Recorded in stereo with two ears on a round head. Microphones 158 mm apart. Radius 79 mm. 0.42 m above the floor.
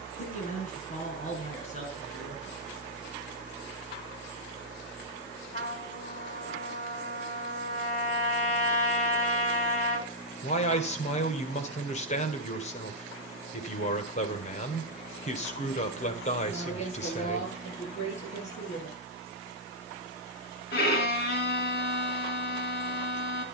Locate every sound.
0.2 s a man speaking: 45° left (ahead or behind), 5.5 m
5.5 s a trumpet: 45° left (ahead or behind), 3.5 m
10.4 s a man speaking: 40° left (ahead or behind), 1.9 m
16.5 s a woman speaking: 40° left (ahead or behind), 8.5 m
20.7 s a violin: 65° left (ahead or behind), 3 m